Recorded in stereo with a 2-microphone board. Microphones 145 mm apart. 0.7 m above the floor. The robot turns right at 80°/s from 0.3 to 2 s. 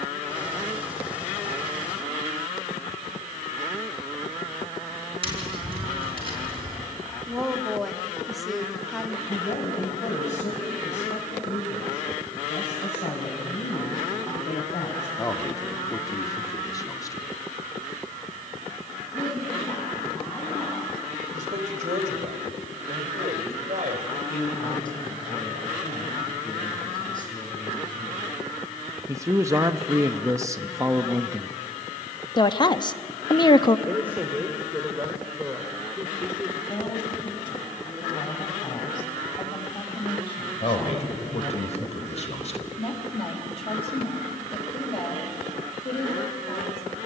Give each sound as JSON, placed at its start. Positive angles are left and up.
{"t": 5.2, "sound": "tapping", "side_deg": -40, "distance_m": 5.0}
{"t": 7.3, "sound": "a woman speaking", "side_deg": 0, "distance_m": 1.4}
{"t": 9.3, "sound": "a man speaking", "side_deg": 60, "distance_m": 4.0}
{"t": 15.2, "sound": "a man speaking", "side_deg": 25, "distance_m": 1.5}
{"t": 19.1, "sound": "a woman speaking", "side_deg": 15, "distance_m": 7.5}
{"t": 21.3, "sound": "a man speaking", "side_deg": -55, "distance_m": 3.0}
{"t": 24.3, "sound": "a man speaking", "side_deg": 35, "distance_m": 8.0}
{"t": 29.1, "sound": "a man speaking", "side_deg": -20, "distance_m": 0.6}
{"t": 32.4, "sound": "a woman speaking", "side_deg": 30, "distance_m": 0.8}
{"t": 33.9, "sound": "a man speaking", "side_deg": -10, "distance_m": 1.9}
{"t": 36.7, "sound": "a woman speaking", "side_deg": 30, "distance_m": 5.5}
{"t": 40.6, "sound": "a man speaking", "side_deg": 50, "distance_m": 3.0}
{"t": 42.8, "sound": "a woman speaking", "side_deg": 40, "distance_m": 4.5}